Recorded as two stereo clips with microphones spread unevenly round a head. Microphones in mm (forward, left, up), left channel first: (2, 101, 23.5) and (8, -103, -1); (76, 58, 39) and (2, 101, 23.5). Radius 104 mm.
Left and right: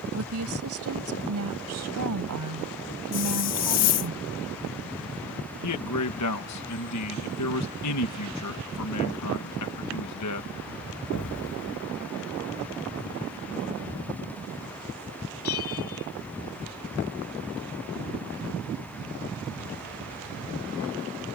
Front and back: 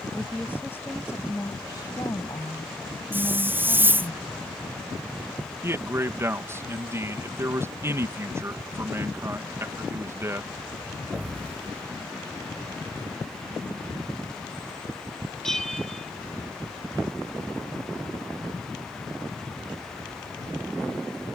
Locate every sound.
0.1 s a woman speaking: 110° right; by 4.1 s 85° right
3.1 s a hiss: 85° left
5.6 s a man speaking: 90° left
11.1 s an explosion: 80° left
15.4 s a bell: 50° left